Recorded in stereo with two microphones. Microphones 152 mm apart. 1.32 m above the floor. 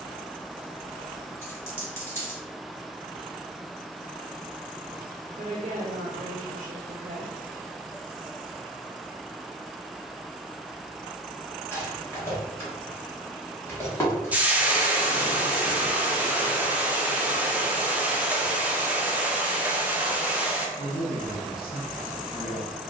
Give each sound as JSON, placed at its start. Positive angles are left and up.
{"t": 1.4, "sound": "a dropped coin", "side_deg": 15, "distance_m": 0.9}
{"t": 5.4, "sound": "a woman speaking", "side_deg": -60, "distance_m": 1.0}
{"t": 11.7, "sound": "a rattle", "side_deg": 15, "distance_m": 1.1}
{"t": 14.3, "sound": "frying", "side_deg": -10, "distance_m": 0.5}
{"t": 20.8, "sound": "a man speaking", "side_deg": 80, "distance_m": 0.8}